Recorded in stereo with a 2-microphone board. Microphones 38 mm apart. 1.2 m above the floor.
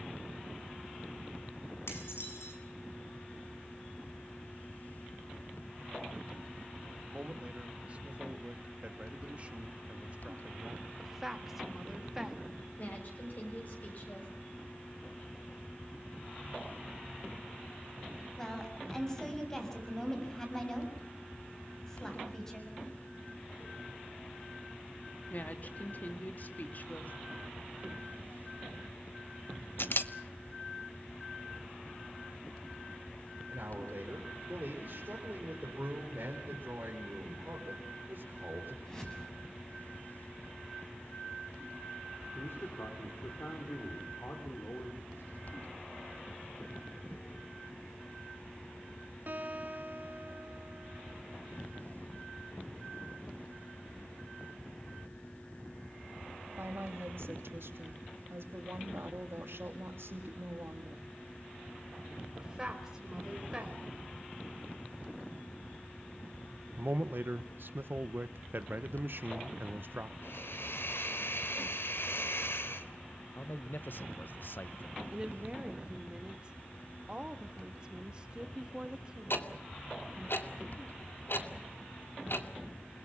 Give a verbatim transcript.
A moment later, Sniffle looked at Red Boo's shoe and was dropping wrath. Facts, mother, facts. Madge continued speechless. Well, and so you guessed at the moment you had my note? Sly creature. Madge continued speechless. An hour later, Billy, struggling with the broom and the drawing room carpet, was called to teach. Mister Cotton's profound view, oddly old. By my head, said Tristram, as the one battle thou shalt not seek it no longer. Facts, mother, facts. A moment later, Sniffle Wick had righted the machine and was dropped. How magnificent was the sight then! In a very few minutes, all the huntsmen stood before the king.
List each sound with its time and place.
1.9 s dishes clattering: 85° left, 7 m
7.1 s a man speaking: 35° right (ahead or behind), 1.5 m
11.0 s a woman speaking: 10° right (ahead or behind), 2.0 m
12.8 s a woman speaking: 50° left (ahead or behind), 7 m
18.4 s a woman speaking: 10° left (ahead or behind), 6.5 m
25.3 s a woman speaking: 45° left (ahead or behind), 2 m
29.8 s a camera shutter: 65° left (ahead or behind), 1.2 m
33.5 s a man speaking: 50° right (ahead or behind), 4 m
38.9 s a whoosh: 15° left (ahead or behind), 6 m
42.4 s a man speaking: 70° left (ahead or behind), 4.5 m
49.3 s a guitar: 50° right (ahead or behind), 4 m
56.6 s a woman speaking: 75° right (ahead or behind), 2.5 m
62.4 s a woman speaking: 15° right (ahead or behind), 4 m
66.8 s a man speaking: 60° right (ahead or behind), 0.9 m
70.2 s a hiss: 75° left (ahead or behind), 2 m
73.3 s a man speaking: 55° left (ahead or behind), 1.0 m
75.1 s a woman speaking: 25° right (ahead or behind), 1.4 m
79.3 s ticking: 65° left (ahead or behind), 2 m